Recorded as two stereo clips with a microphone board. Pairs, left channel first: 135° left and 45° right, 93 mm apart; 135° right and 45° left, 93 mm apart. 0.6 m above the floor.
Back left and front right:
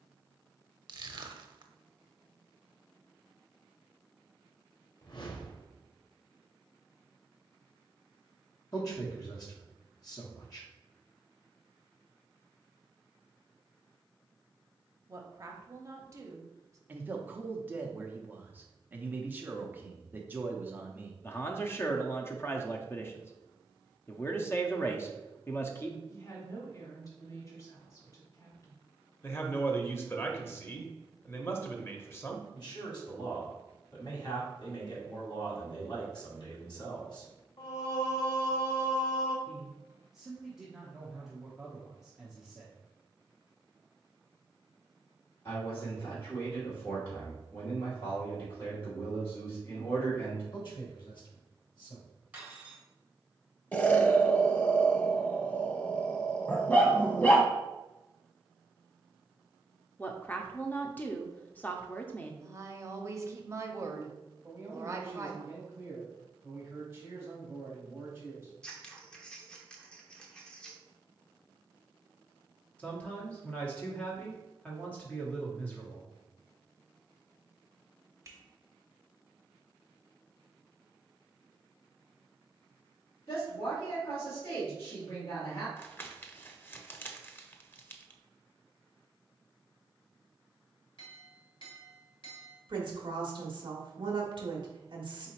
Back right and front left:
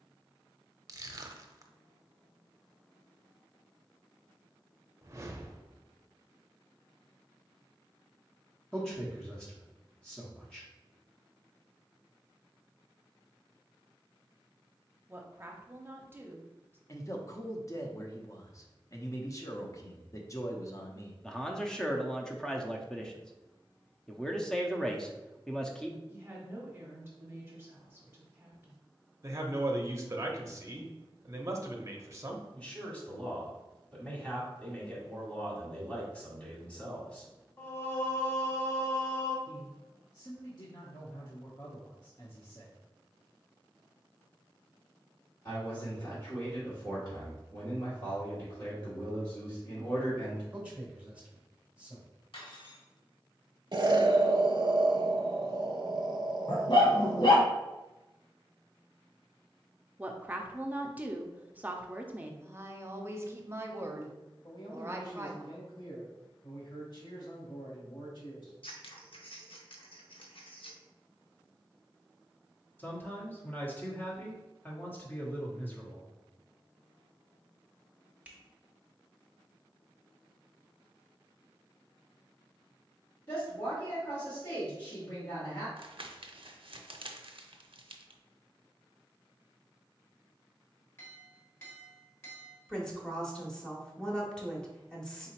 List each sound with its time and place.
0.9 s crushing: 5° right, 0.5 m
5.0 s a whoosh: 100° left, 0.6 m
8.7 s a man speaking: 145° left, 0.9 m
15.1 s a woman speaking: 5° right, 0.7 m
16.9 s a man speaking: 105° right, 0.7 m
21.2 s a man speaking: 150° left, 0.6 m
26.1 s a woman speaking: 100° left, 1.6 m
29.2 s a man speaking: 85° left, 0.7 m
32.5 s a man speaking: 150° left, 1.8 m
37.6 s singing: 165° left, 1.2 m
39.5 s a man speaking: 130° right, 0.9 m
45.5 s a man speaking: 170° right, 1.9 m
50.5 s a man speaking: 115° left, 1.4 m
52.3 s cutlery clinking: 120° right, 1.6 m
53.7 s an explosion: 65° left, 0.6 m
56.5 s a dog barking: 155° right, 1.0 m
60.0 s a woman speaking: 95° left, 0.6 m
62.4 s a woman speaking: straight ahead, 0.7 m
64.4 s a man speaking: 110° right, 1.8 m
68.6 s scissors: 145° right, 0.7 m
72.8 s a man speaking: 175° right, 1.1 m
78.2 s a finger snap: 20° right, 0.8 m
83.3 s a woman speaking: 175° right, 1.7 m
85.8 s crumpling: 65° left, 0.5 m
91.0 s a clink: 160° left, 1.2 m
92.7 s a woman speaking: 55° right, 1.1 m